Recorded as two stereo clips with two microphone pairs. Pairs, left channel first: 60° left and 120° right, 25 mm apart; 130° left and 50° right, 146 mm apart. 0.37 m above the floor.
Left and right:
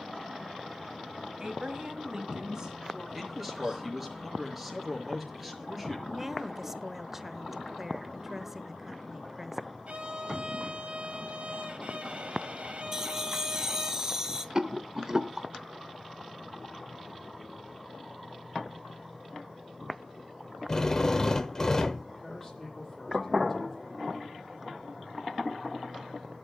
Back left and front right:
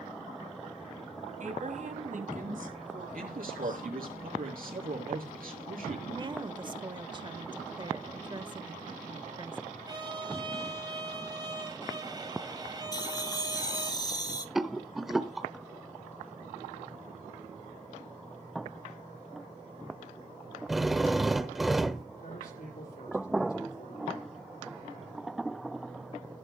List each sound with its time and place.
1.4 s a woman speaking: 70° right, 2.5 m; by 3.8 s 55° right, 4 m
3.1 s a man speaking: 40° right, 6.5 m
6.1 s a woman speaking: 55° right, 0.9 m
9.9 s a violin: 110° right, 1.7 m
12.9 s laughter: straight behind, 1.7 m
14.6 s a rattle: 140° right, 0.9 m
20.7 s a drill: 40° left, 1.0 m
22.2 s a man speaking: 140° left, 9 m